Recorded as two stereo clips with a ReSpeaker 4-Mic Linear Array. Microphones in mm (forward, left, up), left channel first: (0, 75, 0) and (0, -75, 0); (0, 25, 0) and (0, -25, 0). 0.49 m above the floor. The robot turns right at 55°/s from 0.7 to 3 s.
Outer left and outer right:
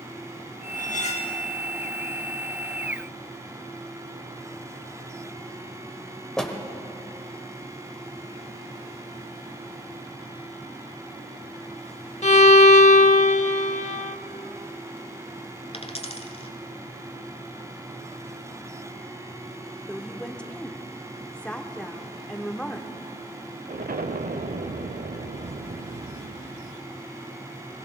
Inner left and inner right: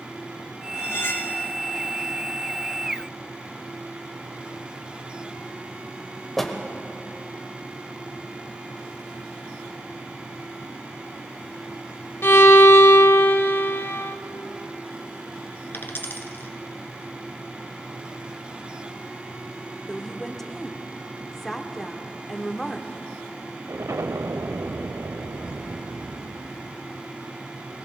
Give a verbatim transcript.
He went in, sat down, and remarked,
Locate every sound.
0.7 s cutlery clinking: 110° left, 1.0 m; by 1.4 s 145° left, 1.0 m
6.4 s a door slam: 5° left (ahead or behind), 1.4 m
12.2 s a violin: 50° left (ahead or behind), 0.6 m
15.7 s a dropped coin: 40° left (ahead or behind), 1.1 m
19.9 s a woman speaking: 5° left (ahead or behind), 0.9 m
23.7 s an explosion: 75° right (ahead or behind), 0.5 m